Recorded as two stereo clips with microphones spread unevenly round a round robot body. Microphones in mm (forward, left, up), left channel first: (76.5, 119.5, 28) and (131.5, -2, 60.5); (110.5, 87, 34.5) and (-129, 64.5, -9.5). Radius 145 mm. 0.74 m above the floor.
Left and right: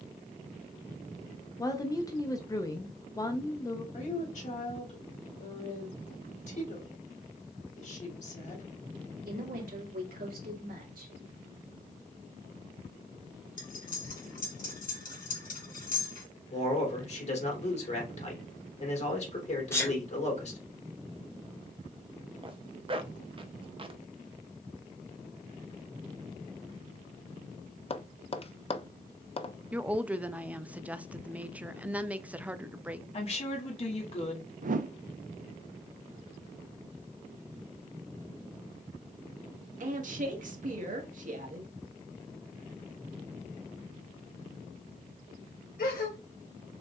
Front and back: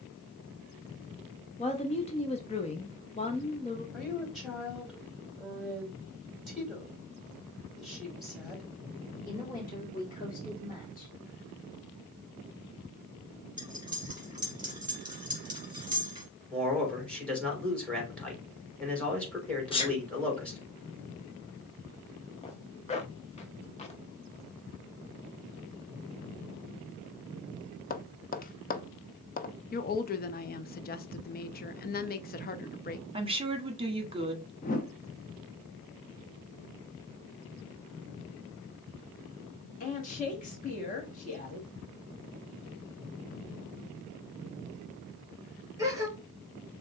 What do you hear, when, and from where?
1.6 s a woman speaking: 75° left, 0.8 m
3.9 s a woman speaking: 100° left, 3 m
9.2 s a woman speaking: 60° right, 1.9 m
13.6 s cutlery clinking: 115° left, 2.5 m
16.5 s a man speaking: 95° left, 3 m
19.7 s a sneeze: 75° left, 0.9 m
22.4 s a zipper: 45° right, 0.8 m
27.9 s tapping: 65° left, 0.6 m
29.7 s a woman speaking: 30° left, 0.6 m
33.1 s a woman speaking: 130° left, 1.6 m
34.6 s a whoosh: 55° right, 0.5 m
39.8 s a woman speaking: 60° right, 1.4 m
45.8 s a gasp: 105° left, 2.5 m